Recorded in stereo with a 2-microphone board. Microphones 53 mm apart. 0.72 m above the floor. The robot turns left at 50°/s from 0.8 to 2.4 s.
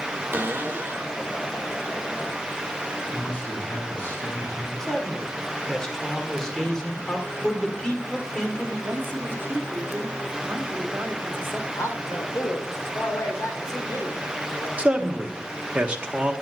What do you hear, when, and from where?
0.3 s a cupboard door: 40° right (ahead or behind), 1.6 m; by 1.1 s 55° right (ahead or behind), 1.6 m
3.1 s a man speaking: 20° left (ahead or behind), 6 m
4.8 s a man speaking: 10° left (ahead or behind), 2.0 m
8.8 s a woman speaking: 45° right (ahead or behind), 1.6 m
11.8 s a man speaking: 75° left (ahead or behind), 2 m
14.8 s a man speaking: 20° right (ahead or behind), 1.2 m